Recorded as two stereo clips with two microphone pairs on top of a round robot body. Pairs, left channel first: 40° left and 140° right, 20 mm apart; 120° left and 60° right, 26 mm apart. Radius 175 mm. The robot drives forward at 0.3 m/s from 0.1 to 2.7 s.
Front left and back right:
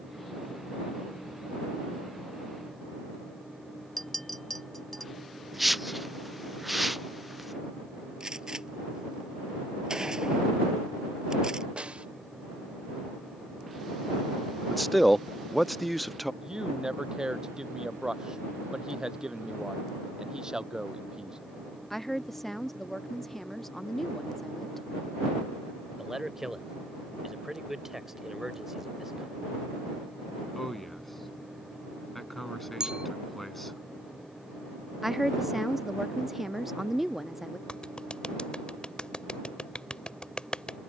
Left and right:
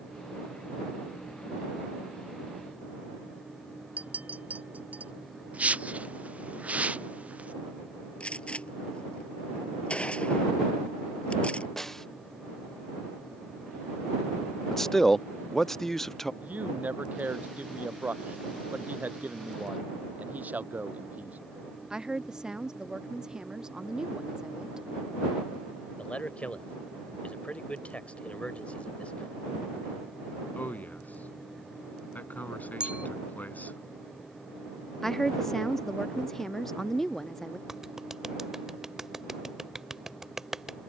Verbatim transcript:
But still, what's the use of talk? You never cared to give me a brush, but he has given me one, and he shall go in peace. I heard the sounds of the workmen's hammers on the new one as I went. The letter killeth is a pretty good text in emergencies of this kind. Oh yes. That conversation took place. I heard the sounds of the workmen's hammers on the new one as I went.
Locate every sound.
4.0 s a clink: 35° right
5.5 s a whoosh: 45° right
8.2 s a gunshot: 165° left
11.8 s a snare drum: 165° right
14.7 s a man speaking: 110° left
16.4 s a man speaking: 85° right
21.9 s a woman speaking: 5° right
26.0 s a man speaking: 150° left
30.6 s a man speaking: 125° left
32.8 s a clink: 100° right
35.0 s a woman speaking: 145° left
37.7 s a clap: 15° left